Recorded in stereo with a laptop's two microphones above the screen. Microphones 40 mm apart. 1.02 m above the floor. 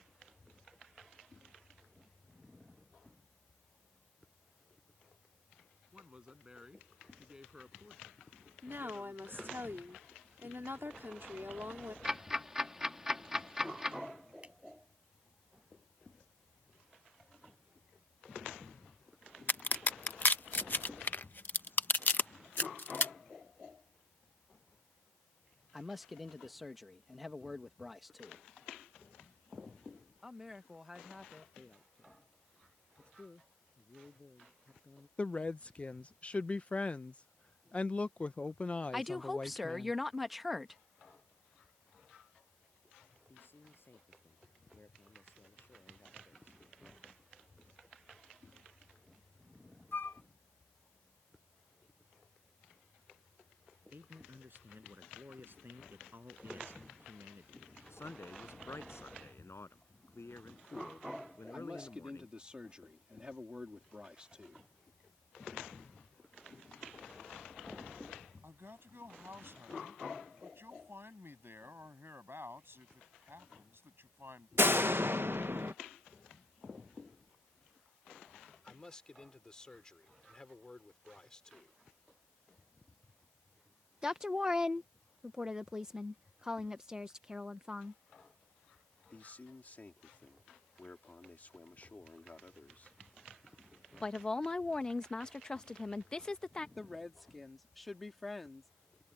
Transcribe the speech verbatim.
One was unmarried. He gave her a portion. Now I must tell you, in another country, along with... I must get into the surgery and have a word with Bryce, too. A miracle has happened. It's true. Really good. The Redskins should be friends and look with open eyes. I do on the hope, sir, man. You're not much hurt. He seems safe with me. Whereupon I stay on the shore and got others. They don't understand what a glorious thing it all is in humanity. Sunday was a bright Sunday in autumn, clear and cool. When I early must in the get morning, into the surgery and have a word with Bryce, too. I've got to go house hunting, but you'll find me there or hereabouts if it happens that you find... I must get into the surgery and have a word with Bryce, too. Doctor Warren, reported the policeman, calling upstairs to Carol and Fong. He seemed safe with them, whereupon they swam ashore and got others. In spite of all my warnings, Master trusted him, and this is the fact... The Redskins should be friends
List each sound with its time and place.
5.9 s a woman speaking: 25° right (ahead or behind); by 9.6 s 15° right (ahead or behind)
8.6 s a woman speaking: 60° right (ahead or behind)
12.1 s ticking: 10° right (ahead or behind)
14.4 s a finger snap: 30° right (ahead or behind)
19.5 s a crack: 50° left (ahead or behind)
25.7 s a man speaking: 5° right (ahead or behind)
30.2 s a woman speaking: 10° right (ahead or behind)
31.6 s a man speaking: 25° left (ahead or behind)
35.2 s a woman speaking: 30° left (ahead or behind)
38.9 s a woman speaking: 5° right (ahead or behind)
43.3 s a man speaking: 55° left (ahead or behind)
49.9 s a flute: 60° left (ahead or behind)
53.9 s a man speaking: 50° right (ahead or behind)
57.9 s a man speaking: 85° left
61.5 s a man speaking: 20° right (ahead or behind)
68.4 s a man speaking: 60° right (ahead or behind)
74.6 s a door slam: 60° right (ahead or behind)
78.6 s a man speaking: 20° left (ahead or behind)
84.0 s a woman speaking: 15° right (ahead or behind)
89.1 s a man speaking: 40° left (ahead or behind)
94.0 s a woman speaking: 20° left (ahead or behind)
96.8 s a woman speaking: 5° left (ahead or behind)